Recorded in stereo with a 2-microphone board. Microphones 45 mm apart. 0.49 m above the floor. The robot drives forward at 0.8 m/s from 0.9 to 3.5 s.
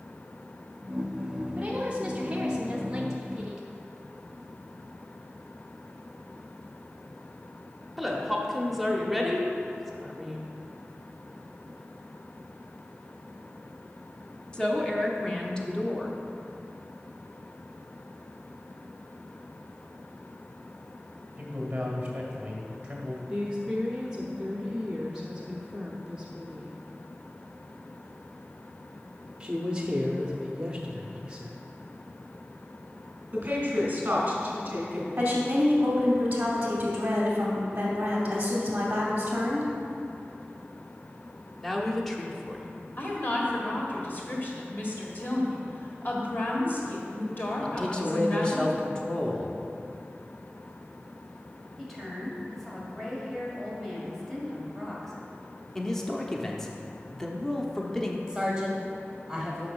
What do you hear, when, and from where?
1.6 s a woman speaking: 25° right (ahead or behind), 0.9 m; by 3.7 s 15° right (ahead or behind), 1.5 m
8.0 s a woman speaking: centre (ahead or behind), 0.9 m
14.5 s a woman speaking: 20° left (ahead or behind), 0.9 m
21.4 s a man speaking: 30° right (ahead or behind), 2 m
23.3 s a woman speaking: 20° right (ahead or behind), 0.9 m
29.4 s a man speaking: 20° right (ahead or behind), 0.8 m
33.3 s a woman speaking: 35° right (ahead or behind), 2 m
35.2 s a woman speaking: 30° right (ahead or behind), 2.5 m
41.6 s a woman speaking: 5° left (ahead or behind), 0.9 m
43.0 s a woman speaking: 45° left (ahead or behind), 1.8 m
47.6 s a man speaking: 20° left (ahead or behind), 0.9 m
51.8 s a woman speaking: centre (ahead or behind), 2 m
55.8 s a man speaking: 10° left (ahead or behind), 0.7 m
58.3 s a woman speaking: centre (ahead or behind), 1.0 m